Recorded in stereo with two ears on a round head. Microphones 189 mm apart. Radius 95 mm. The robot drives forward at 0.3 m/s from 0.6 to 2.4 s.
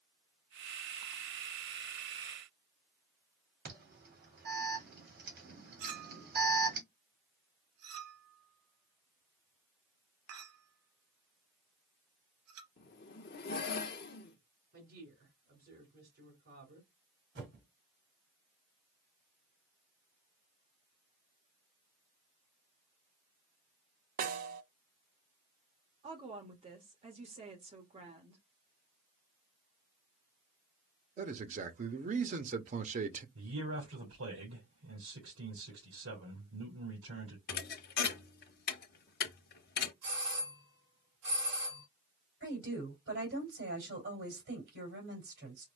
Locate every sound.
3.6 s an alarm: 45° right (ahead or behind), 2.5 m
5.8 s a clink: 80° right, 1.0 m
12.8 s a zipper: 55° left (ahead or behind), 0.9 m
14.7 s a woman speaking: 45° right (ahead or behind), 3.5 m
17.4 s a whoosh: 60° right (ahead or behind), 3 m
24.2 s a snare drum: 40° right (ahead or behind), 0.6 m
26.0 s a woman speaking: 30° right (ahead or behind), 1.1 m
31.2 s a man speaking: 35° right (ahead or behind), 0.7 m
33.4 s a man speaking: 70° right (ahead or behind), 3.5 m
37.5 s a thud: 45° left (ahead or behind), 0.7 m
40.0 s a doorbell: 55° right (ahead or behind), 3 m
42.4 s a woman speaking: 55° right (ahead or behind), 3.5 m